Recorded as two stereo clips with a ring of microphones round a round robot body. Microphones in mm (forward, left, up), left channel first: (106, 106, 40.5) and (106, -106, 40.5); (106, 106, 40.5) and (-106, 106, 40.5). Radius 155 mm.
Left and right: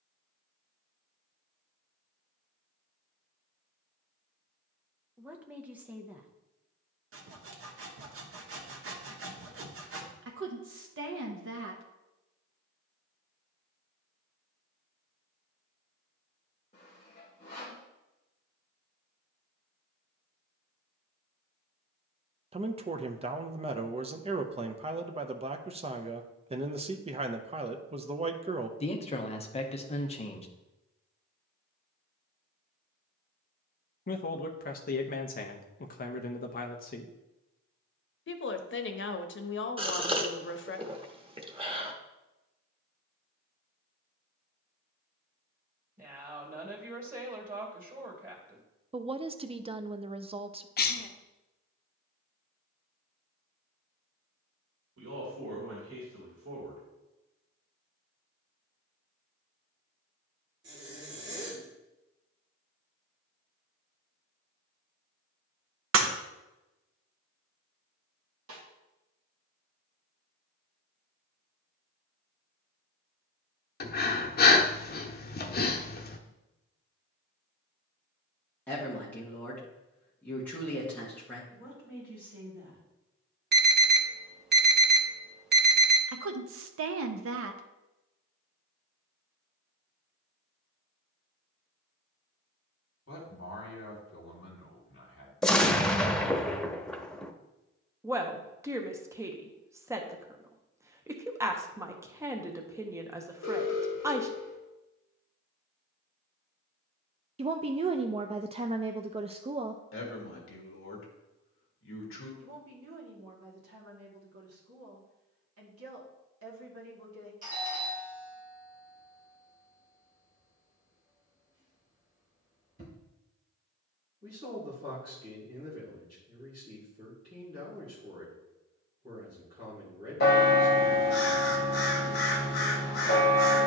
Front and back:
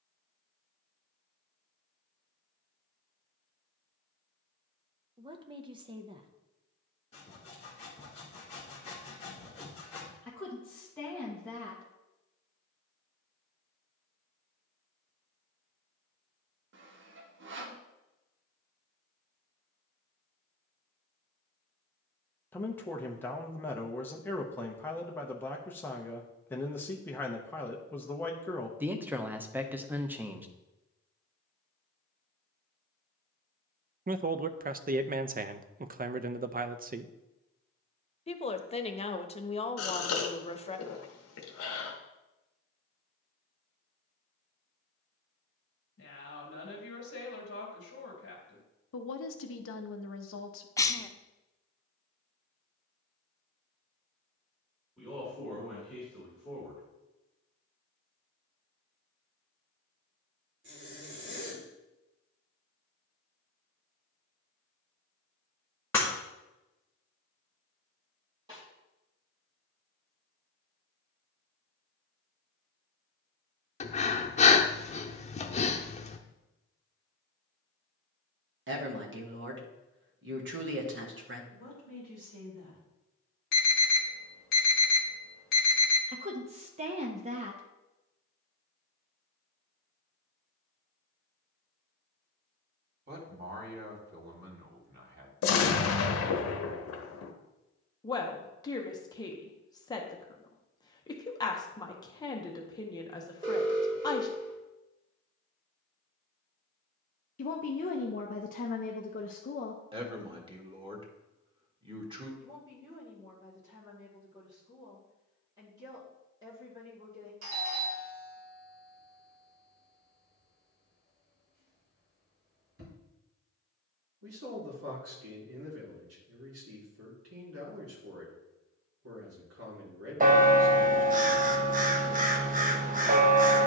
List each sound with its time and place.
5.2 s a woman speaking: 160° right, 0.6 m
7.1 s sawing: 70° right, 1.1 m
10.2 s a woman speaking: 85° right, 0.9 m
16.7 s sawing: 160° left, 0.8 m
22.5 s a man speaking: 70° right, 0.7 m
28.8 s a man speaking: 105° left, 0.8 m
34.1 s a man speaking: 135° left, 0.6 m
38.3 s a woman speaking: 60° left, 0.9 m
39.8 s a gasp: 25° right, 1.1 m
46.0 s a woman speaking: 40° right, 2 m
48.9 s a woman speaking: 25° right, 0.7 m
50.8 s a cough: 70° left, 0.8 m
55.0 s a man speaking: 90° right, 2.5 m
60.6 s a zipper: 135° right, 3 m
65.9 s breaking glass: 80° right, 1.0 m
68.5 s a snare drum: 105° right, 2.5 m
73.8 s breathing: 55° left, 0.8 m
78.7 s a man speaking: 175° left, 1.5 m
81.5 s a woman speaking: 165° right, 4 m
83.5 s an alarm: 50° right, 1.8 m
86.1 s a woman speaking: 115° right, 0.6 m
93.1 s a man speaking: 140° left, 2 m
95.4 s an explosion: 5° left, 0.9 m
98.0 s a woman speaking: 35° right, 0.9 m
103.4 s an alarm: 110° left, 2 m
107.4 s a woman speaking: 35° right, 0.5 m
109.9 s a man speaking: 115° left, 1.7 m
112.4 s a woman speaking: 105° right, 2 m
117.4 s a doorbell: 150° right, 3.5 m
124.2 s a man speaking: 165° right, 2.5 m
130.2 s a bell: 130° left, 1.0 m